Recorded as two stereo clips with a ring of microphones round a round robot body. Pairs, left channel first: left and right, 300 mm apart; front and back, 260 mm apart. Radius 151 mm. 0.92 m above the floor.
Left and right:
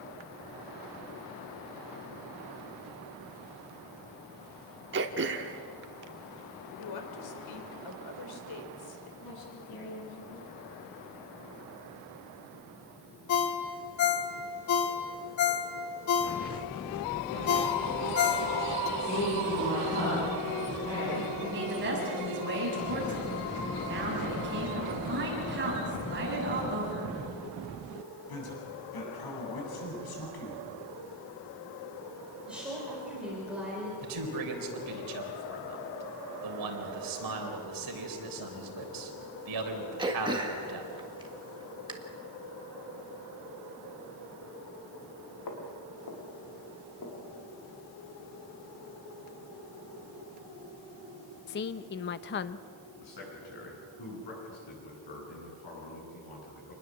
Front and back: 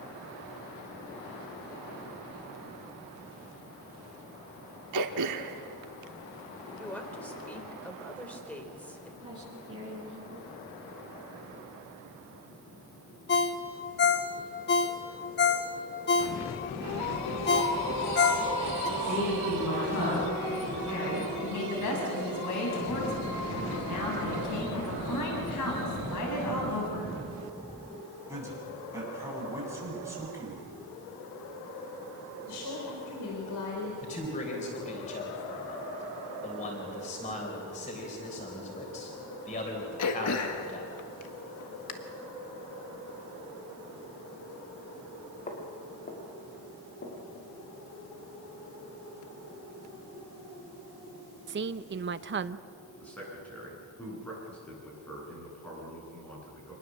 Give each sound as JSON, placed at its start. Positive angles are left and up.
{"t": 4.9, "sound": "throat clearing", "azimuth_deg": -145, "distance_m": 1.2}
{"t": 6.8, "sound": "a woman speaking", "azimuth_deg": 85, "distance_m": 4.0}
{"t": 9.2, "sound": "a woman speaking", "azimuth_deg": 105, "distance_m": 9.0}
{"t": 13.3, "sound": "a ringtone", "azimuth_deg": 50, "distance_m": 1.8}
{"t": 19.0, "sound": "a woman speaking", "azimuth_deg": 20, "distance_m": 9.5}
{"t": 21.4, "sound": "a woman speaking", "azimuth_deg": -35, "distance_m": 6.5}
{"t": 28.3, "sound": "a man speaking", "azimuth_deg": 100, "distance_m": 8.5}
{"t": 32.5, "sound": "a woman speaking", "azimuth_deg": -5, "distance_m": 4.0}
{"t": 34.0, "sound": "a man speaking", "azimuth_deg": -70, "distance_m": 3.5}
{"t": 40.0, "sound": "throat clearing", "azimuth_deg": -15, "distance_m": 1.6}
{"t": 45.5, "sound": "footsteps", "azimuth_deg": 60, "distance_m": 5.5}
{"t": 51.5, "sound": "a woman speaking", "azimuth_deg": 140, "distance_m": 0.7}
{"t": 53.0, "sound": "a man speaking", "azimuth_deg": 85, "distance_m": 10.0}